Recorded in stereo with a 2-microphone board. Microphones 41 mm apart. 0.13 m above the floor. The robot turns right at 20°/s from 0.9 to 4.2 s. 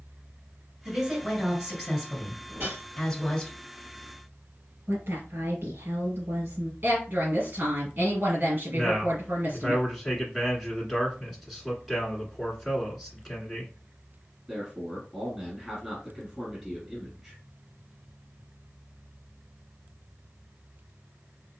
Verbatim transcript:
The visit went off successfully, as was... What that eye beheld was... If during this time any one of them should be now, reported for a misdemeanor. If I were to take advantage of the darkness to slip down to the poor fellow, said Kennedy. Therefore, all men have not the conformity of image.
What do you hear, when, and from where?
0.8 s a woman speaking: 35° right, 1.8 m; by 3.5 s 20° left, 1.8 m
2.5 s a whoosh: 60° right (ahead or behind), 2.5 m
4.9 s a woman speaking: 60° right (ahead or behind), 2.5 m
6.8 s a woman speaking: 50° right (ahead or behind), 2 m
8.7 s a man speaking: centre (ahead or behind), 1.5 m
14.5 s a man speaking: 10° right (ahead or behind), 1.8 m